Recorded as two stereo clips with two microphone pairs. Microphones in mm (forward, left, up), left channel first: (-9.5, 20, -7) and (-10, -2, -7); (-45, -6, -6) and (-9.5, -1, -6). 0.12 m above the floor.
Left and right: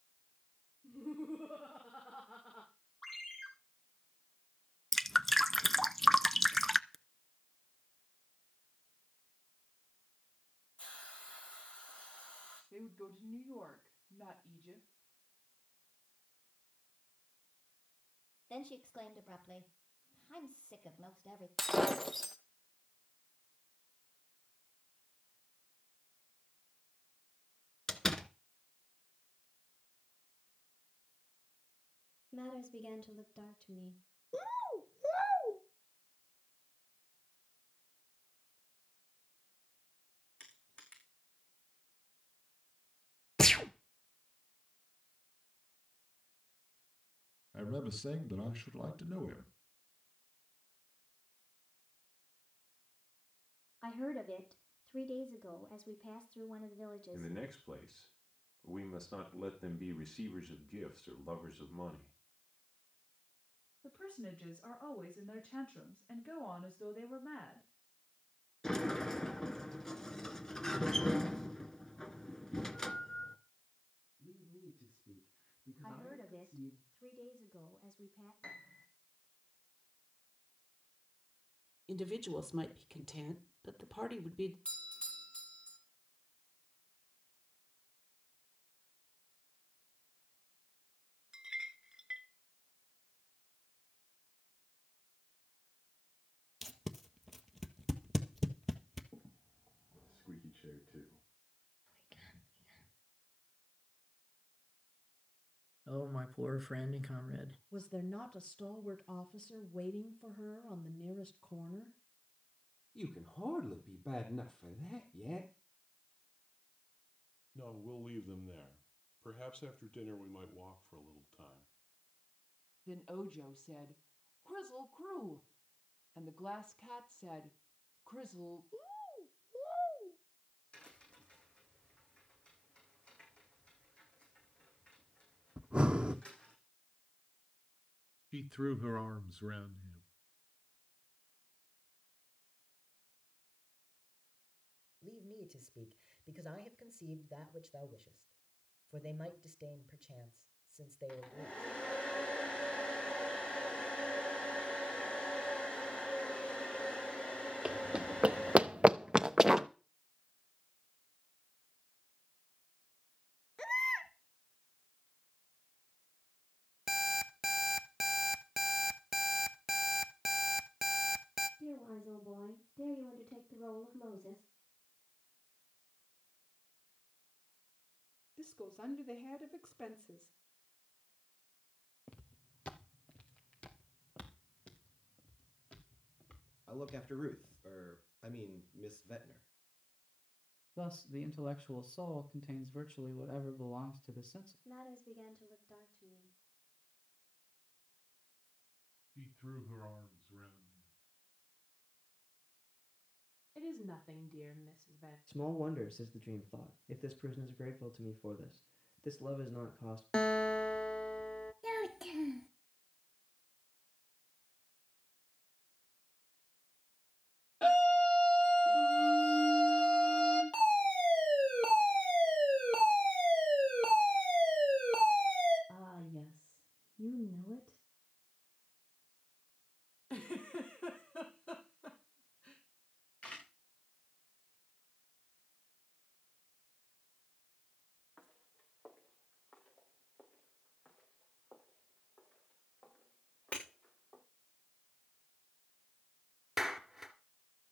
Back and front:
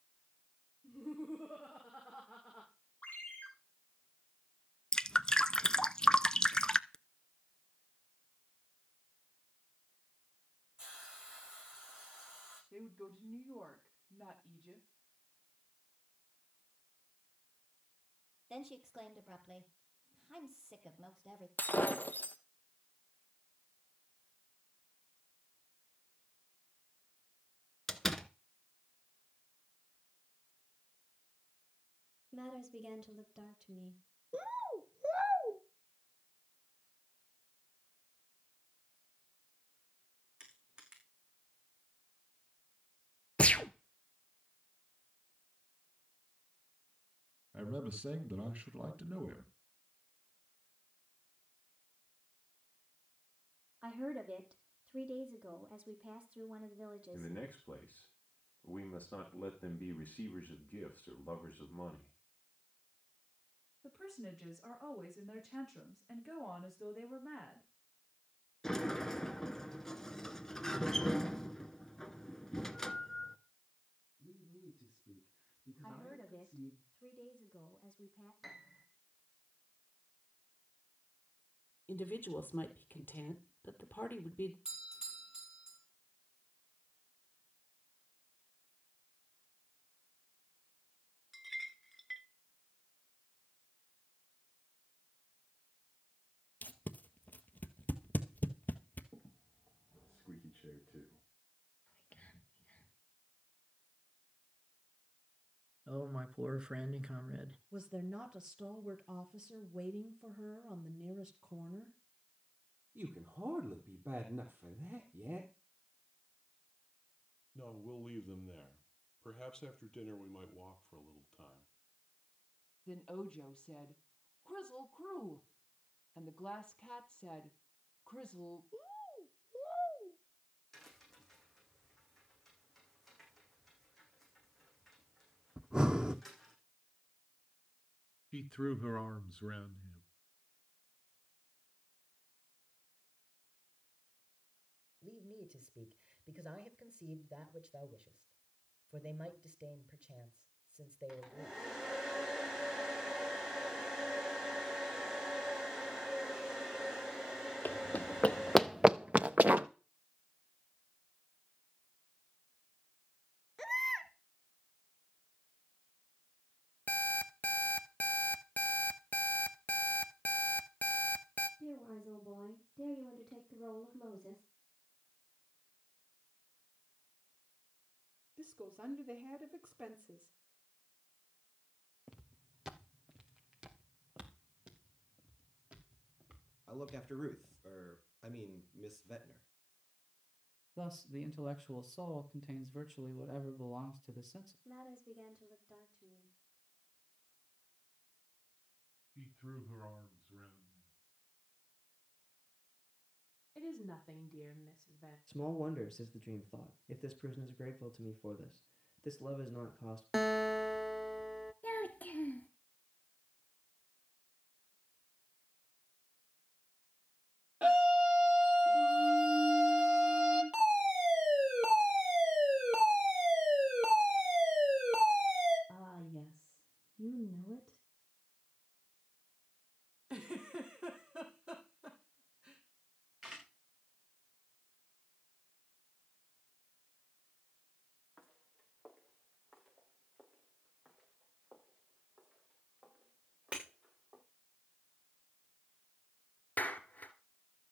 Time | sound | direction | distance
0.8 | laughter | 115° left | 5 m
3.0 | a ringtone | 145° left | 4.5 m
4.9 | dripping | 150° left | 0.5 m
10.8 | a hiss | 80° left | 9 m
12.7 | a woman speaking | 90° left | 9 m
18.5 | a woman speaking | 85° left | 3.5 m
21.6 | breaking glass | 165° left | 1.2 m
27.9 | a door slam | 120° left | 1.2 m
32.3 | a woman speaking | 80° left | 3.5 m
34.3 | a bird | 50° left | 1.1 m
40.4 | crushing | 75° left | 5.5 m
43.4 | a gunshot | 145° left | 0.7 m
47.5 | a man speaking | 10° left | 2.5 m
53.8 | a woman speaking | 65° left | 3.5 m
57.1 | a man speaking | 150° left | 5.5 m
63.8 | a woman speaking | 100° left | 7 m
68.6 | a sliding door | 125° left | 1.1 m
74.2 | a man speaking | 70° left | 9 m
75.8 | a woman speaking | 130° left | 4.5 m
78.4 | a piano | 100° left | 5 m
81.9 | a woman speaking | 175° left | 3 m
84.7 | a doorbell | 80° left | 4.5 m
91.3 | a clink | 80° right | 0.8 m
96.6 | tape being pulled | 170° left | 1.3 m
99.1 | a squeak | 110° left | 6 m
101.9 | whispering | 150° left | 2 m
105.9 | a man speaking | 10° right | 1.3 m
107.7 | a woman speaking | 75° left | 3 m
113.0 | a man speaking | 40° left | 2.5 m
117.5 | a man speaking | 120° left | 3 m
122.9 | a woman speaking | 125° left | 3 m
128.7 | a bird | 125° left | 0.8 m
130.7 | a crack | 105° left | 7 m
135.6 | breathing | 60° right | 1.0 m
138.3 | a man speaking | 160° right | 1.1 m
145.0 | a man speaking | 35° right | 2 m
151.1 | a hair dryer | 85° left | 6.5 m
157.7 | running footsteps | 145° right | 1.2 m
163.6 | a baby crying | 110° left | 1.3 m
166.9 | an alarm clock | 170° right | 0.9 m
171.6 | a woman speaking | 105° left | 6 m
178.4 | a woman speaking | 50° left | 3 m
182.1 | footsteps | 95° left | 2 m
186.7 | a man speaking | 95° left | 3 m
190.8 | a man speaking | 95° left | 2.5 m
194.7 | a woman speaking | 75° left | 7 m
199.2 | a man speaking | 70° left | 9 m
203.6 | a woman speaking | 120° left | 6.5 m
205.3 | a man speaking | 115° left | 2.5 m
210.1 | a guitar | 95° left | 0.6 m
211.6 | a child speaking | 175° right | 1.8 m
217.6 | a scream | 60° left | 4 m
220.5 | a fire alarm | 80° left | 4.5 m
225.7 | a woman speaking | 105° left | 3 m
230.1 | a giggle | 75° left | 3.5 m
233.2 | a camera shutter | 85° left | 7 m
238.2 | footsteps | 120° left | 4.5 m
243.5 | breaking glass | 70° left | 7 m
246.6 | a clap | 170° right | 1.9 m